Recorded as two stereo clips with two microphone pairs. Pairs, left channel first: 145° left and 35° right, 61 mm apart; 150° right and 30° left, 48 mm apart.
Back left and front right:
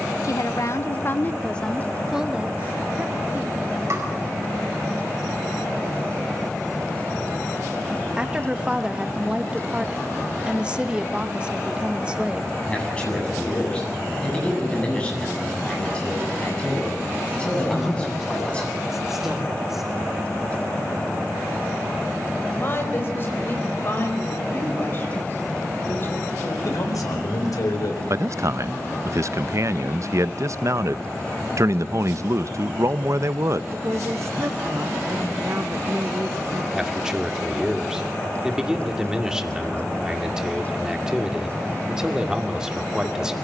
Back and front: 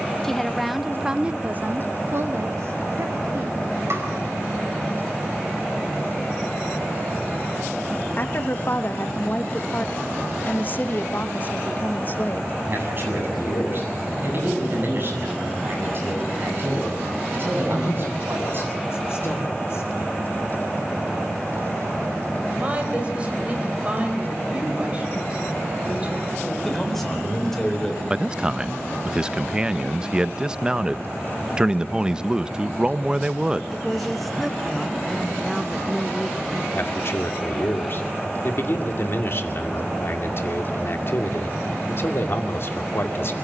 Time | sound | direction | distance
0.2 | a woman speaking | 135° left | 1.1 m
3.9 | tapping | 5° left | 5 m
8.2 | a woman speaking | 105° right | 1.1 m
12.7 | a man speaking | 75° left | 8.5 m
17.7 | a woman speaking | 120° right | 3 m
22.6 | a woman speaking | 95° left | 4.5 m
26.6 | a man speaking | 130° left | 4 m
28.1 | a man speaking | 40° right | 0.5 m
33.7 | a woman speaking | 65° right | 0.8 m
36.7 | a man speaking | 115° right | 2.5 m